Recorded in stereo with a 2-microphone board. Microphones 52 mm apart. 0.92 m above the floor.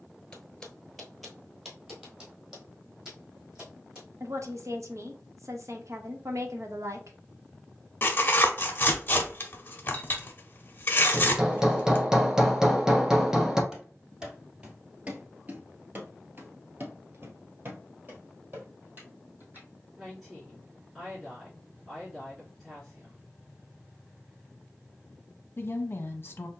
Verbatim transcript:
And what do you say to me, says Saint Kevin, for making her the like? nineteen. Iodide. Iodide of potassium. The young man snorted.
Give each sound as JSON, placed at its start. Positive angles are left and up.
{"t": 0.3, "sound": "footsteps", "side_deg": 15, "distance_m": 0.9}
{"t": 4.2, "sound": "a woman speaking", "side_deg": -70, "distance_m": 0.9}
{"t": 8.0, "sound": "tearing paper", "side_deg": 40, "distance_m": 0.6}
{"t": 11.1, "sound": "hammering", "side_deg": -10, "distance_m": 0.7}
{"t": 13.7, "sound": "running footsteps", "side_deg": -10, "distance_m": 1.6}
{"t": 20.0, "sound": "a woman speaking", "side_deg": -5, "distance_m": 3.0}
{"t": 25.6, "sound": "a woman speaking", "side_deg": 45, "distance_m": 0.7}